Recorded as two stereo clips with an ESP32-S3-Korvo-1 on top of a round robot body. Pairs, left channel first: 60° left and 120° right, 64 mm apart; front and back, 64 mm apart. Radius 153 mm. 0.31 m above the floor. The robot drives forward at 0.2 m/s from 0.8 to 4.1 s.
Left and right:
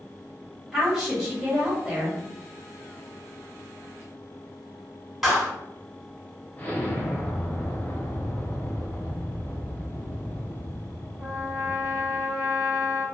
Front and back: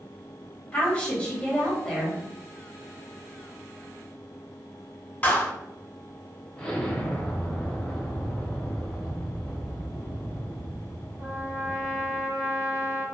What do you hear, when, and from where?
0.7 s a woman speaking: 40° right, 1.6 m; by 2.2 s 60° right, 1.5 m
5.2 s a clap: 35° right, 1.3 m
6.6 s an explosion: 55° left, 1.1 m
11.2 s a trumpet: 165° left, 1.5 m